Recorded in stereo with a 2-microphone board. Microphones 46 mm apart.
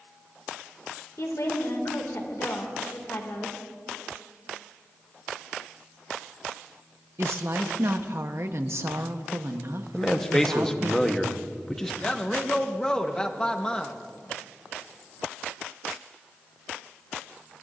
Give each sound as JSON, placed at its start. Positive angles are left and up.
{"t": 1.2, "sound": "a woman speaking", "side_deg": 75, "distance_m": 2.5}
{"t": 7.2, "sound": "a woman speaking", "side_deg": -60, "distance_m": 1.0}
{"t": 9.9, "sound": "a man speaking", "side_deg": 10, "distance_m": 1.2}
{"t": 12.0, "sound": "a man speaking", "side_deg": 15, "distance_m": 1.2}